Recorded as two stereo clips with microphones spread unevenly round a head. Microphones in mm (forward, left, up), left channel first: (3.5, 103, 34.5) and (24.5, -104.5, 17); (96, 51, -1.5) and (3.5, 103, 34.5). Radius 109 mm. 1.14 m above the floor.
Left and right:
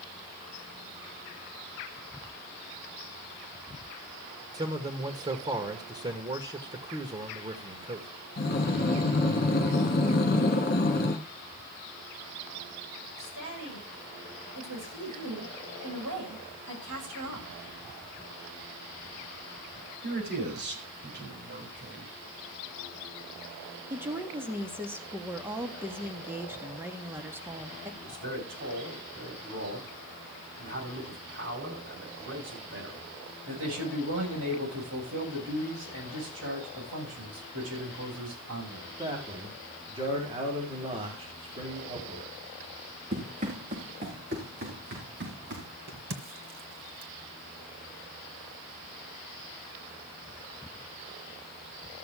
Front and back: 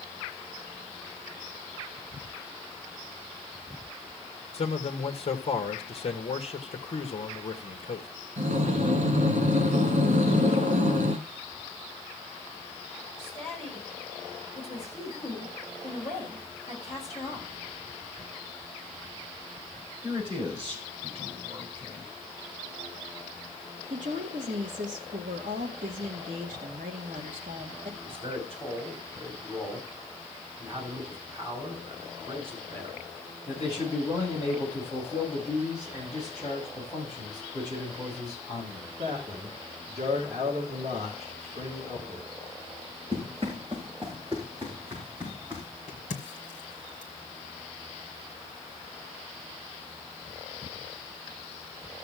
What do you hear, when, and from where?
4.5 s a man speaking: 20° right, 1.5 m
8.4 s breathing: 145° left, 2 m
13.2 s a woman speaking: 110° right, 8.5 m
14.6 s a woman speaking: 95° right, 6.5 m
20.0 s a man speaking: 130° right, 5 m
23.9 s a woman speaking: 165° right, 1.6 m
28.0 s a man speaking: 120° right, 8.5 m
33.5 s a man speaking: 100° right, 8.5 m
39.0 s a man speaking: 150° right, 4 m
43.1 s running footsteps: 145° right, 5 m; by 45.7 s 125° right, 7 m
45.9 s a crack: 60° right, 1.6 m